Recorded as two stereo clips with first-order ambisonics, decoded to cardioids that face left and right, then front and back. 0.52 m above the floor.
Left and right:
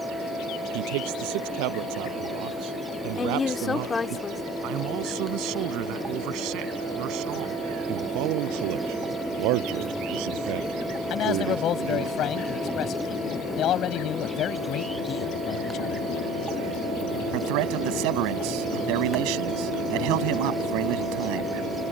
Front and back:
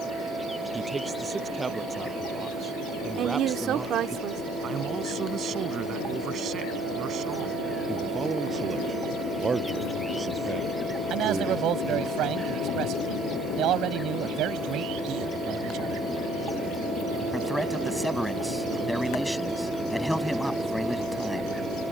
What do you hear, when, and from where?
0.7 s a man speaking: 105° right
3.2 s a woman speaking: 155° left
4.6 s a man speaking: 125° right
7.9 s a man speaking: 110° right
11.1 s a man speaking: 140° left
17.3 s a man speaking: 90° right